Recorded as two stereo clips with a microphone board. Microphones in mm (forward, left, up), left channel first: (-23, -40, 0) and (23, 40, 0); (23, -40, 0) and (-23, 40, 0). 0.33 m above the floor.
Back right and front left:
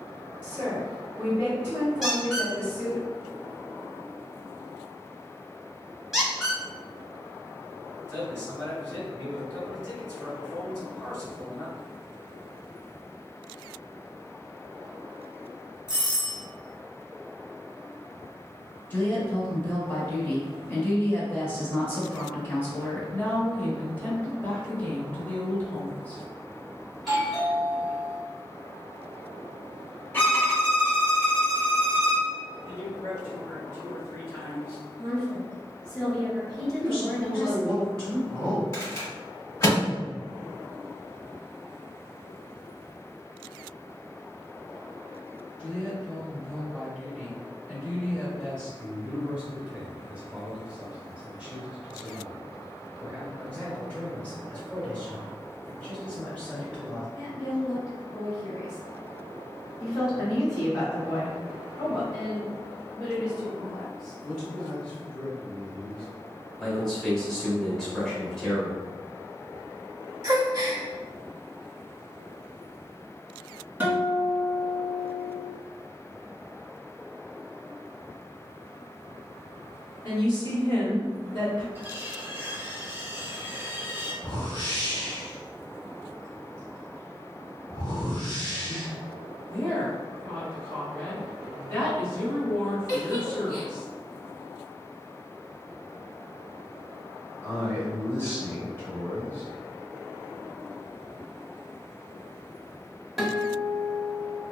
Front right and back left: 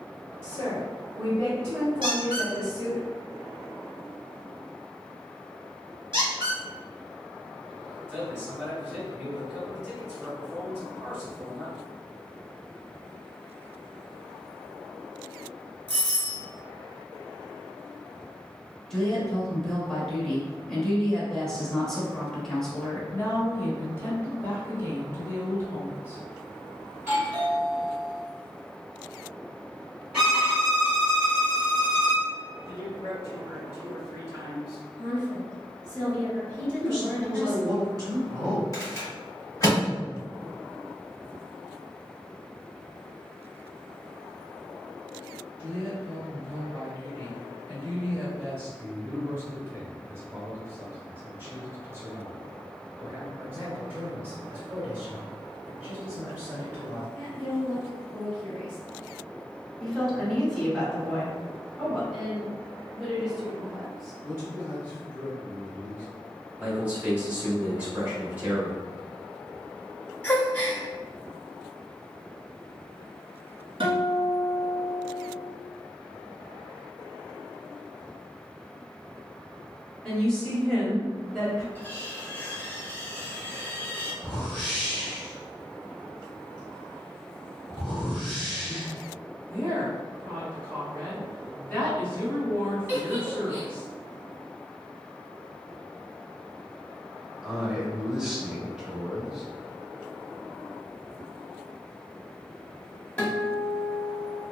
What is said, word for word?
Sir, we beg to inform you that the suit... Tell me, somebody presented me with a couple of tickets for a performance in Parsifal, huh? Juliet felt compelled by duty, and duty at best is not so prompt a counselor. Now he had been tempted back again to the old moments. The Duke wrote to her two or three times. Perfect. Sylvia repeated the word and just... Over to oh. Juliet felt compelled by duty, and duty at best. The universal routine is quality substance and chooses to survive. For example, dreams is prohibition, just as much subject to law. And Neil looked the boy curious. He felt uneasy about the boy. Oh well, and what it is to you, perhaps. What's the next dread movies? Michael's face assumed an expression of terror. And you see him, that... Whoosh. Whoosh. There, thought the comrade. That is your reward for your service. I am listening, Torres.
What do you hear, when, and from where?
0.4 s a woman speaking: 105° left, 1.1 m
2.0 s a squeak: 150° left, 0.9 m
8.1 s a man speaking: 155° right, 1.8 m
15.9 s a doorbell: 10° right, 1.3 m
18.9 s a woman speaking: 135° right, 0.9 m
23.1 s a woman speaking: 85° right, 0.9 m
26.9 s a doorbell: 160° left, 1.4 m
30.1 s a violin: 170° right, 1.1 m
32.6 s a man speaking: 100° right, 1.2 m
35.0 s a woman speaking: 165° left, 1.9 m
36.6 s a man speaking: 160° left, 1.6 m
38.7 s a rattle: 90° right, 1.7 m
45.6 s a woman speaking: 170° left, 1.6 m
48.8 s a man speaking: 120° left, 1.0 m
53.4 s a man speaking: 170° left, 1.7 m
57.1 s a woman speaking: 145° right, 1.2 m
59.8 s a woman speaking: 145° right, 1.4 m
62.1 s a woman speaking: 150° right, 1.6 m
64.2 s a man speaking: 165° left, 1.5 m
66.6 s a man speaking: 165° left, 0.9 m
70.2 s a gasp: 15° left, 0.5 m
73.8 s a guitar: 130° left, 0.9 m
80.0 s a woman speaking: 140° right, 1.4 m
81.8 s cutlery clinking: 5° left, 0.5 m
84.2 s a whoosh: 150° right, 1.4 m
89.5 s a woman speaking: 115° right, 1.3 m
92.9 s a giggle: 170° right, 0.8 m
97.4 s a man speaking: 165° right, 1.1 m
103.2 s a guitar: 25° right, 0.8 m